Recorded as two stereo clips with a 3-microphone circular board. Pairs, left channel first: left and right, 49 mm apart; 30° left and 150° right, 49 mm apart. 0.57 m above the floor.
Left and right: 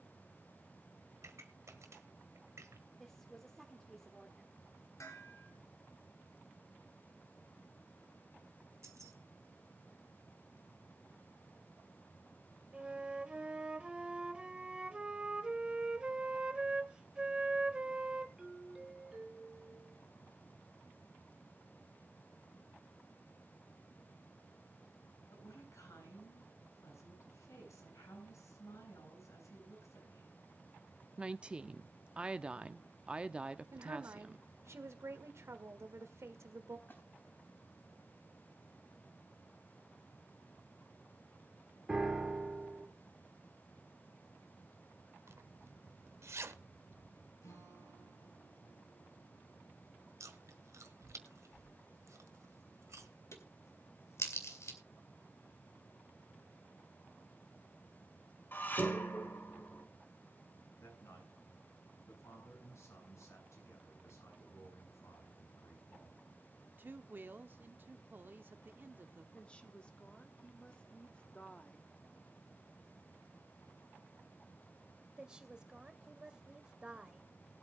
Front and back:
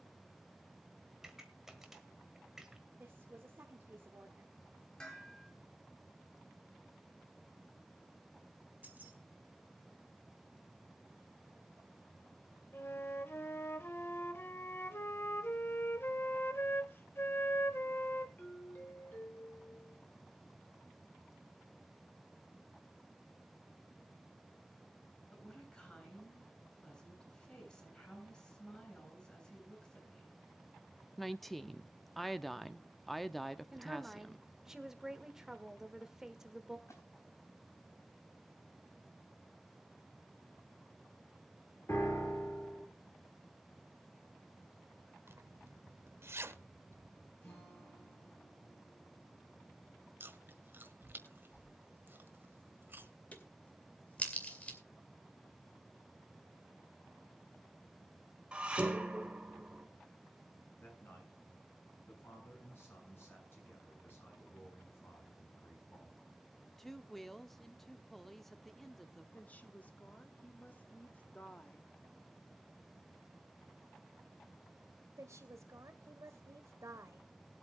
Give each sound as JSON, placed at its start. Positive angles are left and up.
{"t": 1.2, "sound": "a pop", "azimuth_deg": -70, "distance_m": 1.6}
{"t": 3.0, "sound": "a woman speaking", "azimuth_deg": 175, "distance_m": 1.4}
{"t": 5.0, "sound": "dishes clattering", "azimuth_deg": 100, "distance_m": 6.5}
{"t": 8.8, "sound": "keys jangling", "azimuth_deg": -95, "distance_m": 1.8}
{"t": 12.7, "sound": "a flute", "azimuth_deg": -15, "distance_m": 0.9}
{"t": 18.4, "sound": "a doorbell", "azimuth_deg": -15, "distance_m": 2.0}
{"t": 25.3, "sound": "a woman speaking", "azimuth_deg": 100, "distance_m": 7.5}
{"t": 31.2, "sound": "a woman speaking", "azimuth_deg": -55, "distance_m": 0.6}
{"t": 33.7, "sound": "a woman speaking", "azimuth_deg": -70, "distance_m": 1.5}
{"t": 36.9, "sound": "a splash", "azimuth_deg": 45, "distance_m": 3.5}
{"t": 41.9, "sound": "a piano", "azimuth_deg": -10, "distance_m": 3.0}
{"t": 45.3, "sound": "a zipper", "azimuth_deg": -115, "distance_m": 1.0}
{"t": 47.4, "sound": "a guitar", "azimuth_deg": 85, "distance_m": 6.5}
{"t": 50.2, "sound": "chewing", "azimuth_deg": -105, "distance_m": 1.4}
{"t": 53.3, "sound": "a crack", "azimuth_deg": 90, "distance_m": 2.0}
{"t": 58.5, "sound": "dishes clattering", "azimuth_deg": 140, "distance_m": 1.8}
{"t": 60.8, "sound": "a man speaking", "azimuth_deg": 70, "distance_m": 7.0}
{"t": 66.8, "sound": "a man speaking", "azimuth_deg": -55, "distance_m": 0.9}
{"t": 69.3, "sound": "a woman speaking", "azimuth_deg": 50, "distance_m": 1.2}
{"t": 75.2, "sound": "a woman speaking", "azimuth_deg": -160, "distance_m": 2.5}